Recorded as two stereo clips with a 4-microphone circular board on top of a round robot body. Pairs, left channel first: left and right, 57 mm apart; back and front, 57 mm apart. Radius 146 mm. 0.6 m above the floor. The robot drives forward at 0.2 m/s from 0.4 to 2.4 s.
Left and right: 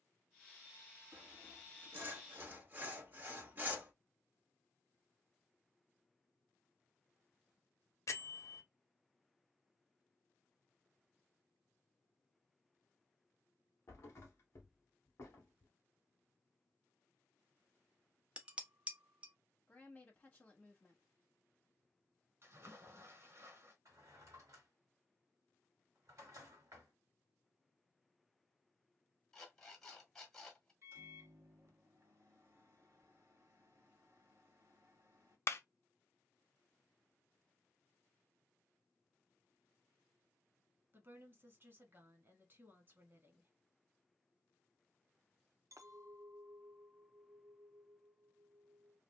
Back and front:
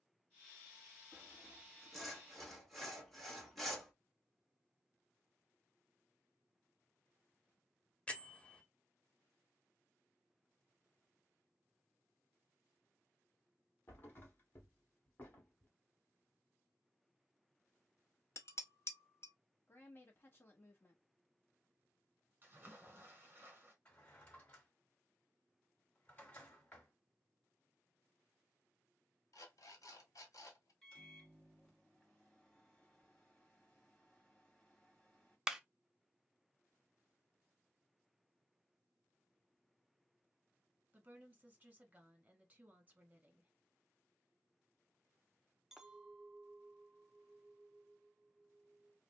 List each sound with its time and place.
1.1 s sawing: 80° right, 1.4 m; by 3.9 s 95° right, 1.4 m
8.1 s a bell: 110° left, 0.7 m
13.9 s a thud: 130° left, 0.6 m
18.4 s dishes clattering: 155° right, 0.8 m
19.7 s a woman speaking: 150° left, 1.3 m
22.4 s a splash: 55° right, 1.3 m
23.9 s a drawer: 115° right, 1.5 m
29.3 s an alarm clock: 175° left, 1.3 m
30.8 s a microwave: 105° right, 1.7 m
35.5 s a clap: 75° left, 0.7 m
40.9 s a woman speaking: 55° right, 1.5 m
45.7 s a clink: 80° right, 0.6 m